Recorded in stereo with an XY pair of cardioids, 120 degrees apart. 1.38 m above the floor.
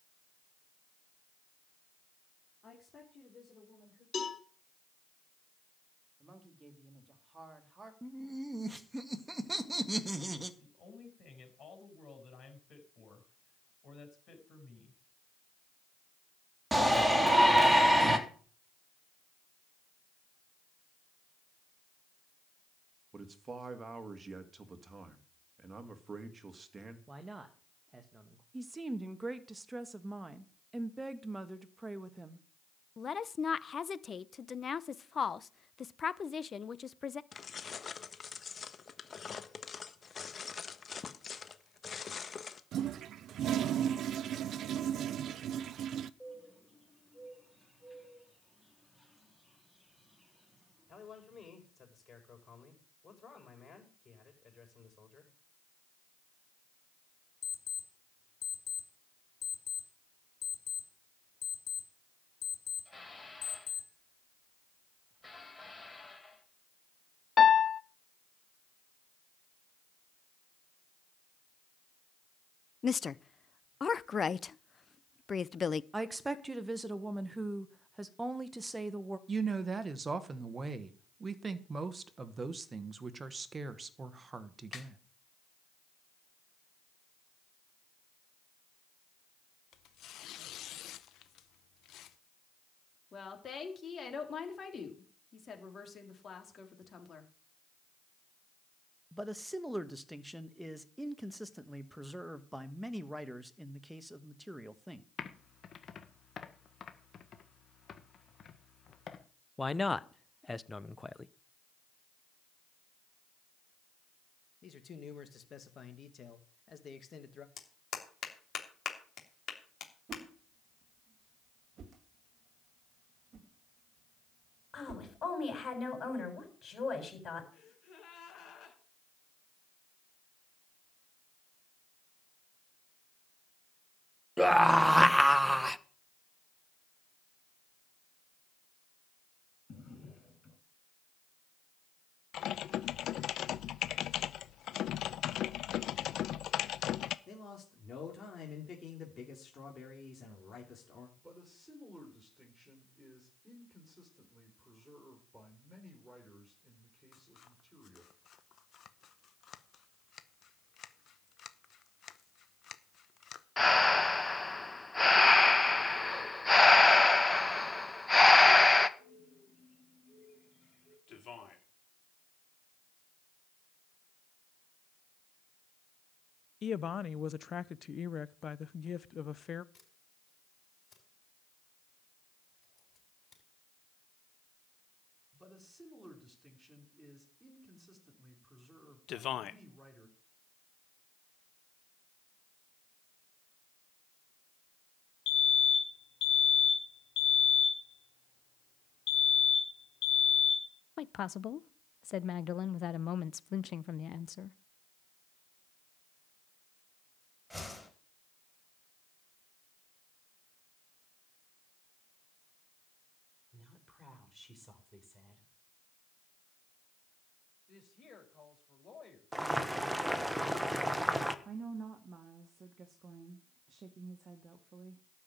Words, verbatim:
I expect you to visit a woman who... The monkey gave the image a hard heart. The only thing in all the world that I am fit for, or that's fit for me. But it's five hours yet till the time, and I'm afraid she'll stand... Why not? Asked Norman. He seemed in great distress of mind, and begged Mother to pray with him. Let us not hesitate to denounce as false this proposition which is presented. Only one for me, said the Scarecrow calmly. What's wrong, my man? He added, addressing the soldier. Mister Arkwright, breathed Billy. I expect you to visit a woman who has only to say the word. You know, that is often the way. We think most of those things which are scarce or hard to get. Well, thank ye. I don't mind if I do, he said, reversing the flask over the tumbler. But a similar distinction is inconsistently preserved by many writers in the case of material things. Why not? Asked Norman quietly. These are too numerous to specify in detail, as they extended throughout... Oh, if only it had no owner. What joy, she thought. They lost no time in picking the biggest strawberries and ripest oranges. But a similar distinction is inconsistently preserved by many writers in the case of material. Eabani was attracted to Erech by the gift of a fair... But a similar distinction is inconsistently preserved Divine. By any writer. Quite possible, said Magdalene without a moment's flinching from the answer. She softly said. This here calls for lawyers. I know not, Miles, said Gascoigne, shaking his head doubtfully.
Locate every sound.
2.6 s a woman speaking: 30° left, 3 m; by 4.0 s 35° left, 4.5 m
4.1 s a cowbell: 35° left, 6 m
6.2 s a woman speaking: 25° right, 2.5 m
8.0 s laughter: 10° right, 1.7 m
10.6 s a man speaking: 45° left, 5.5 m
16.7 s a shout: 10° right, 3 m
23.1 s a man speaking: 30° right, 1.9 m
27.1 s a man speaking: 20° right, 1.5 m
28.5 s a woman speaking: 15° right, 1.4 m
33.0 s a woman speaking: 35° left, 0.8 m
37.3 s keys jangling: 35° left, 1.2 m
42.7 s a toilet flushing: 60° right, 0.7 m
46.2 s a bird: straight ahead, 2.5 m
50.9 s a man speaking: 35° left, 6.5 m
57.4 s an alarm clock: 65° left, 2.5 m
62.9 s dishes clattering: 10° left, 5 m
67.4 s a piano: 40° left, 0.6 m
72.8 s a woman speaking: 30° left, 0.5 m
75.9 s a woman speaking: 15° right, 1.3 m
79.3 s a woman speaking: 30° right, 1.4 m
84.7 s a snare drum: 40° left, 3 m
89.7 s tearing paper: 65° left, 0.9 m
93.1 s a woman speaking: 35° left, 3.5 m
99.1 s a man speaking: 5° right, 1.3 m
105.2 s typing on a keyboard: 40° left, 1.6 m
109.6 s a man speaking: 15° left, 0.7 m
114.6 s a man speaking: 40° left, 2 m
117.6 s a clap: 45° left, 3 m
120.1 s a whoosh: 50° right, 1.9 m
124.7 s a woman speaking: 40° left, 6.5 m
127.5 s a gasp: 60° left, 4 m
134.4 s a scream: 5° right, 0.9 m
139.7 s a drawer: 40° left, 7 m
142.3 s typing on a keyboard: 60° left, 0.6 m
147.3 s a man speaking: 35° left, 3 m
151.2 s a man speaking: 10° right, 4 m
157.1 s scissors: 50° left, 1.1 m
163.6 s breathing: 10° left, 1.0 m
169.0 s a bird: 35° left, 6 m
171.1 s a man speaking: 50° left, 3 m
176.6 s a woman speaking: 40° left, 0.7 m
179.7 s a camera shutter: 35° left, 6.5 m
185.3 s a man speaking: 15° right, 4.5 m
189.1 s a man speaking: 60° left, 0.7 m
195.3 s a fire alarm: 65° left, 4 m
201.0 s a woman speaking: 55° left, 0.6 m
207.5 s a whoosh: straight ahead, 6 m
213.5 s a woman speaking: 5° right, 4.5 m
217.7 s a woman speaking: 40° left, 5.5 m
219.3 s boiling: 5° right, 1.3 m
221.4 s a woman speaking: 40° right, 1.7 m